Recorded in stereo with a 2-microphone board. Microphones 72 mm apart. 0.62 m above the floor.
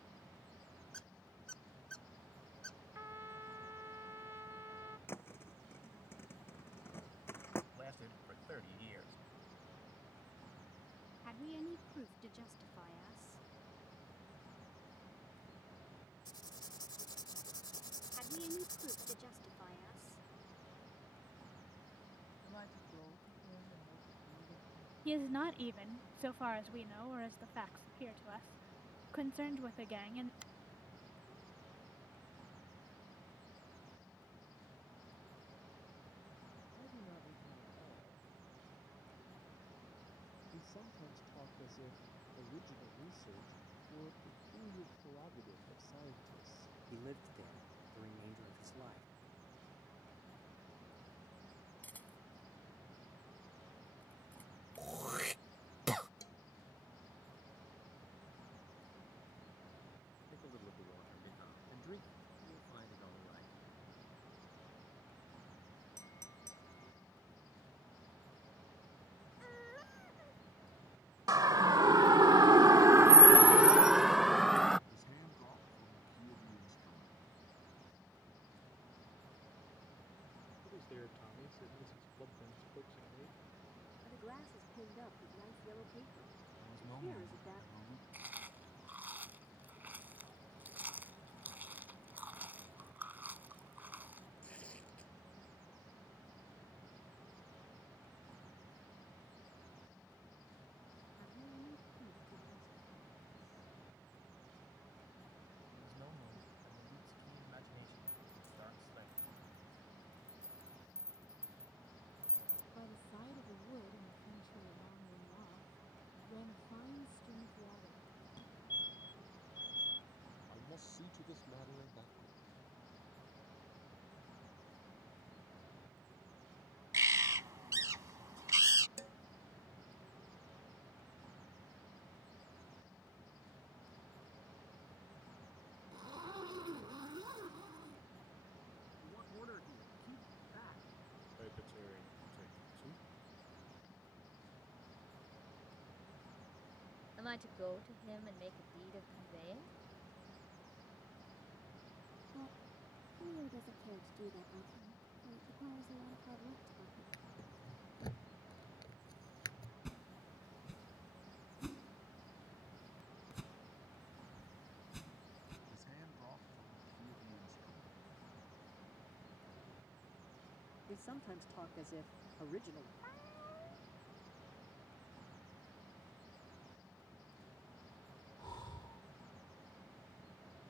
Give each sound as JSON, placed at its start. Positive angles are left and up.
{"t": 0.9, "sound": "a squeak", "side_deg": 15}
{"t": 3.0, "sound": "a trumpet", "side_deg": -35}
{"t": 5.1, "sound": "a thud", "side_deg": 30}
{"t": 7.7, "sound": "a man speaking", "side_deg": -30}
{"t": 11.2, "sound": "a woman speaking", "side_deg": 5}
{"t": 16.2, "sound": "writing", "side_deg": 75}
{"t": 18.1, "sound": "a woman speaking", "side_deg": 5}
{"t": 22.4, "sound": "a woman speaking", "side_deg": 55}
{"t": 25.1, "sound": "a woman speaking", "side_deg": -20}
{"t": 30.4, "sound": "a finger snap", "side_deg": -15}
{"t": 36.7, "sound": "a man speaking", "side_deg": 60}
{"t": 40.5, "sound": "a man speaking", "side_deg": 60}
{"t": 46.9, "sound": "a man speaking", "side_deg": -55}
{"t": 51.8, "sound": "a camera shutter", "side_deg": 25}
{"t": 54.8, "sound": "throat clearing", "side_deg": -5}
{"t": 56.2, "sound": "a man speaking", "side_deg": 55}
{"t": 60.3, "sound": "a man speaking", "side_deg": 60}
{"t": 66.0, "sound": "a clink", "side_deg": 40}
{"t": 69.4, "sound": "a baby crying", "side_deg": 5}
{"t": 71.3, "sound": "a siren", "side_deg": -60}
{"t": 74.9, "sound": "a man speaking", "side_deg": 60}
{"t": 80.6, "sound": "a man speaking", "side_deg": 20}
{"t": 84.0, "sound": "a woman speaking", "side_deg": 5}
{"t": 86.6, "sound": "a man speaking", "side_deg": 65}
{"t": 88.1, "sound": "chewing", "side_deg": -25}
{"t": 94.4, "sound": "tearing paper", "side_deg": 15}
{"t": 101.2, "sound": "a woman speaking", "side_deg": 55}
{"t": 105.8, "sound": "a man speaking", "side_deg": -65}
{"t": 108.1, "sound": "a rattle", "side_deg": 35}
{"t": 112.7, "sound": "a woman speaking", "side_deg": 70}
{"t": 118.4, "sound": "a fire alarm", "side_deg": 75}
{"t": 120.5, "sound": "a man speaking", "side_deg": 55}
{"t": 126.9, "sound": "a bird", "side_deg": -45}
{"t": 129.0, "sound": "a man speaking", "side_deg": -40}
{"t": 135.9, "sound": "a zipper", "side_deg": -85}
{"t": 139.0, "sound": "a man speaking", "side_deg": 70}
{"t": 141.4, "sound": "tearing paper", "side_deg": 0}
{"t": 147.2, "sound": "a woman speaking", "side_deg": -10}
{"t": 152.3, "sound": "a woman speaking", "side_deg": -55}
{"t": 157.1, "sound": "a drawer", "side_deg": 65}
{"t": 159.8, "sound": "a whoosh", "side_deg": -5}
{"t": 165.7, "sound": "a man speaking", "side_deg": -45}
{"t": 170.9, "sound": "a man speaking", "side_deg": 35}
{"t": 173.0, "sound": "a cat meowing", "side_deg": 40}
{"t": 178.4, "sound": "breathing", "side_deg": 70}